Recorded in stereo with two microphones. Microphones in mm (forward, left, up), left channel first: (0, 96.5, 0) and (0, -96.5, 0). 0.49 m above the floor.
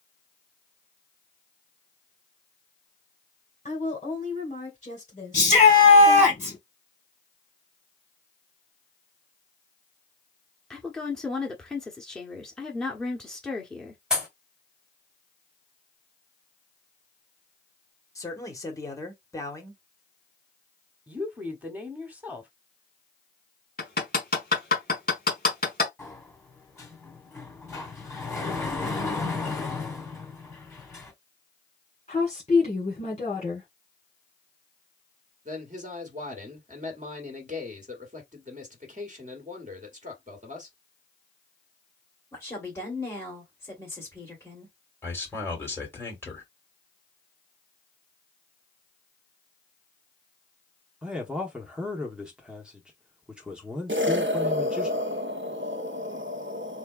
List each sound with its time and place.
3.6 s a woman speaking: 40° left (ahead or behind), 2 m
5.3 s a shout: 40° left (ahead or behind), 2.5 m
10.7 s a woman speaking: 5° left (ahead or behind), 1.2 m
14.1 s a pop: 5° right (ahead or behind), 1.7 m
18.1 s a man speaking: 15° left (ahead or behind), 1.2 m
21.1 s a woman speaking: 5° right (ahead or behind), 1.1 m
23.8 s hammering: 50° left (ahead or behind), 1.7 m
26.0 s a sliding door: 10° left (ahead or behind), 2.5 m
32.1 s a woman speaking: 35° left (ahead or behind), 1.7 m
35.5 s a man speaking: 40° right (ahead or behind), 1.5 m
42.3 s a woman speaking: 15° left (ahead or behind), 2 m
45.0 s a man speaking: 10° left (ahead or behind), 2 m
51.0 s a man speaking: 5° right (ahead or behind), 0.8 m
53.9 s an explosion: 75° right (ahead or behind), 0.5 m